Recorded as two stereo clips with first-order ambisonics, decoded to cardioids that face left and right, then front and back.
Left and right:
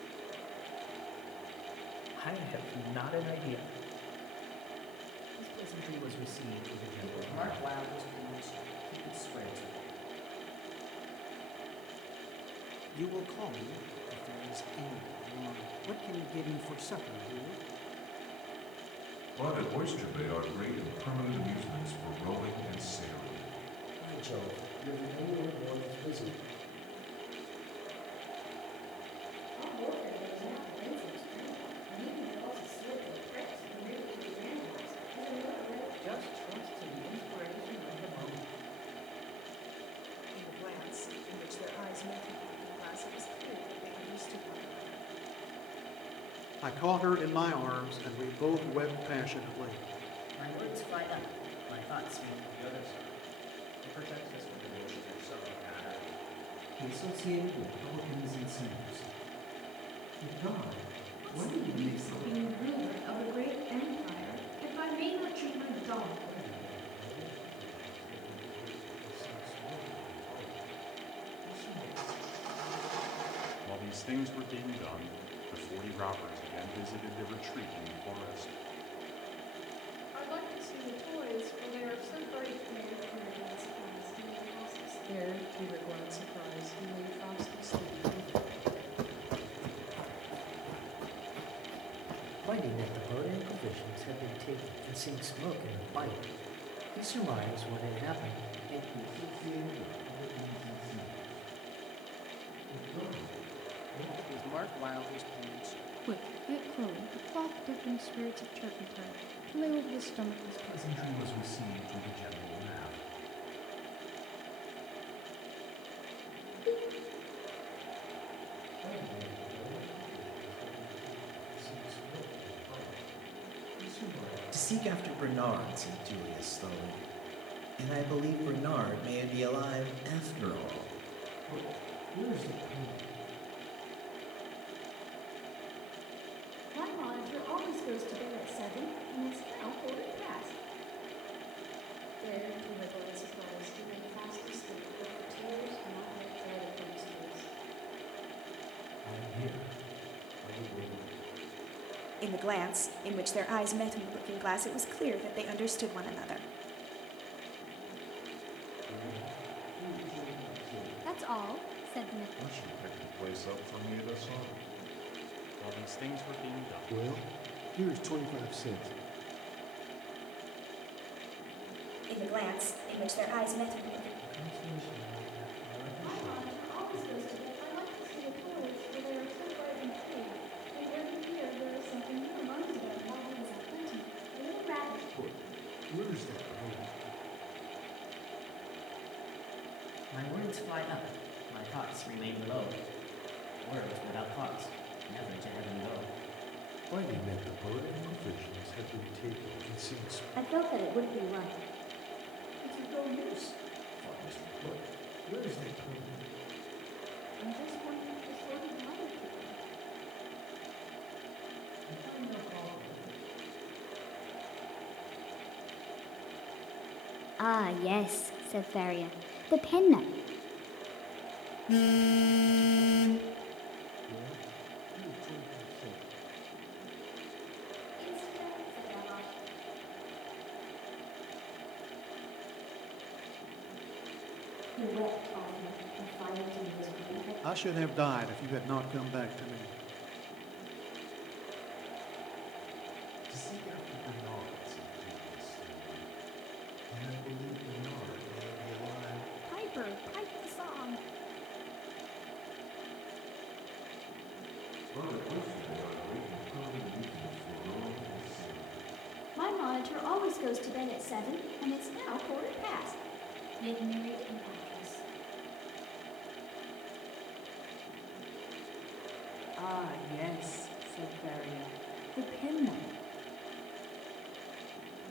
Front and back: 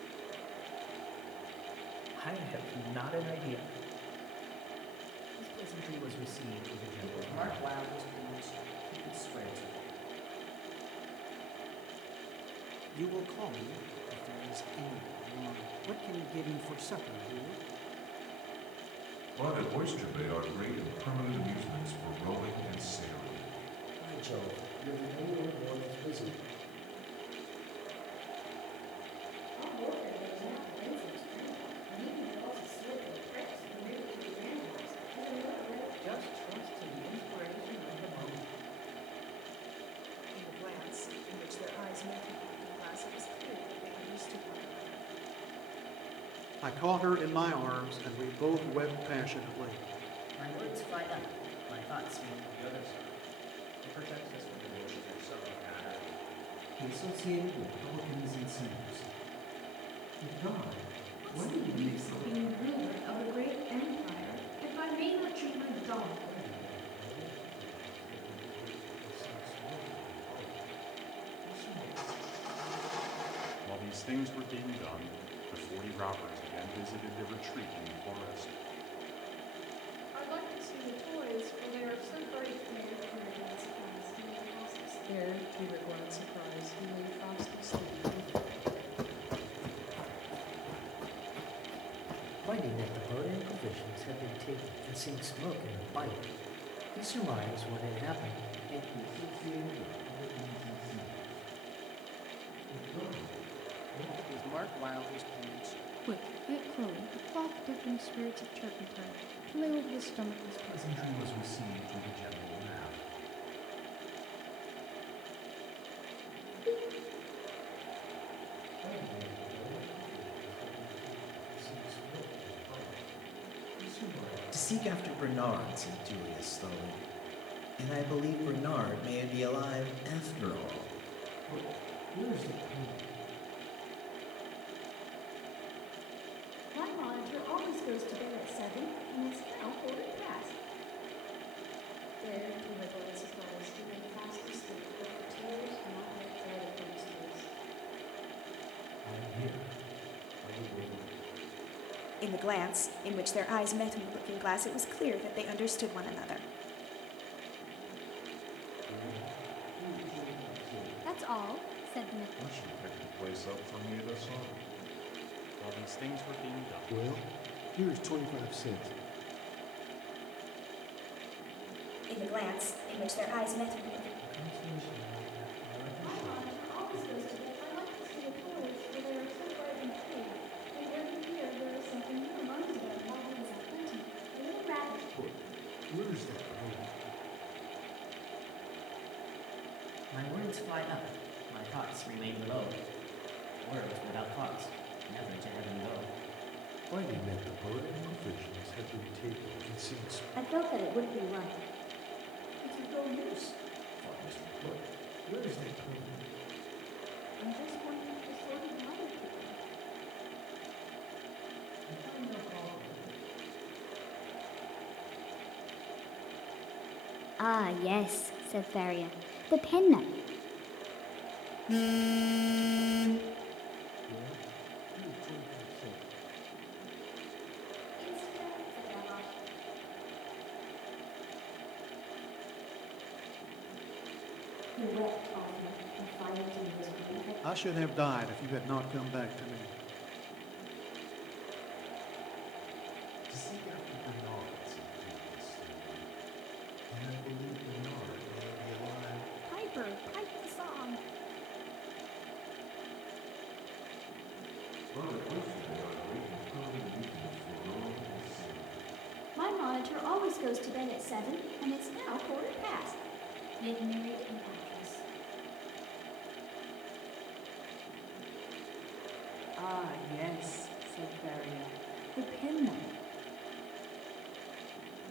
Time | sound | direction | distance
2.2 | a man speaking | 105° left | 2 m
5.4 | a man speaking | 115° right | 1.4 m
7.0 | a woman speaking | 150° left | 3.5 m
12.9 | a man speaking | 150° left | 0.8 m
19.4 | a man speaking | 165° left | 3.5 m
24.0 | a man speaking | 160° left | 2.5 m
29.6 | a woman speaking | 175° right | 8.5 m
36.0 | a man speaking | 150° right | 2.5 m
40.3 | a woman speaking | 140° left | 1.7 m
46.6 | a man speaking | 135° left | 1.1 m
50.4 | a man speaking | 75° left | 2.5 m
52.4 | a man speaking | 160° left | 3.5 m
56.8 | a man speaking | 145° right | 6 m
61.2 | a woman speaking | 130° right | 7 m
66.2 | a man speaking | 165° right | 6.5 m
72.0 | sawing | 90° right | 1.9 m
73.7 | a man speaking | 110° left | 1.2 m
80.1 | a woman speaking | 150° left | 3 m
82.7 | a woman speaking | 160° right | 7.5 m
85.1 | a woman speaking | 10° right | 2.0 m
87.4 | running footsteps | 55° right | 1.3 m
92.5 | a man speaking | 100° right | 1.5 m
98.9 | a man speaking | 140° right | 5.5 m
104.2 | a woman speaking | 90° left | 0.9 m
106.1 | a woman speaking | 130° right | 0.7 m
110.5 | a man speaking | 135° left | 2.5 m
116.7 | a cowbell | 80° left | 1.6 m
118.8 | a man speaking | 150° right | 7.5 m
124.5 | a man speaking | 60° right | 2.0 m
131.5 | a man speaking | 140° right | 5 m
136.7 | a woman speaking | 25° right | 2.5 m
142.2 | a woman speaking | 75° right | 2.5 m
149.0 | a man speaking | 160° right | 9.5 m
152.2 | a woman speaking | 30° right | 0.8 m
158.9 | a man speaking | straight behind | 6 m
161.1 | a woman speaking | 15° left | 0.7 m
162.4 | a man speaking | 105° right | 2 m
165.6 | a man speaking | 55° left | 0.8 m
166.9 | a man speaking | 30° right | 1.1 m
172.1 | a woman speaking | 80° right | 2.5 m
174.2 | a man speaking | 170° right | 3.5 m
176.0 | a woman speaking | 135° right | 7.5 m
177.6 | a woman speaking | 120° right | 2 m
182.5 | a woman speaking | 160° right | 4 m
185.1 | a man speaking | 140° right | 1.4 m
190.1 | a man speaking | 150° left | 3.5 m
196.9 | a man speaking | 120° left | 1.4 m
200.4 | a woman speaking | 110° right | 1.2 m
202.6 | a man speaking | 175° right | 5 m
204.6 | a man speaking | 165° left | 2 m
207.4 | a woman speaking | 25° right | 1.5 m
211.9 | a man speaking | 130° right | 4 m
217.4 | a woman speaking | 50° left | 0.6 m
221.7 | a phone buzzing | 75° left | 2 m
224.1 | a man speaking | 40° right | 1.4 m
228.0 | a woman speaking | 135° right | 8 m
234.8 | a woman speaking | 155° right | 5 m
237.4 | a man speaking | 95° right | 0.7 m
243.3 | a man speaking | 20° left | 2.0 m
249.4 | a woman speaking | 145° left | 0.7 m
254.9 | a man speaking | 145° right | 5.5 m
259.4 | a woman speaking | 140° left | 1.7 m
263.6 | a woman speaking | 150° right | 3 m
269.6 | a woman speaking | 150° left | 1.3 m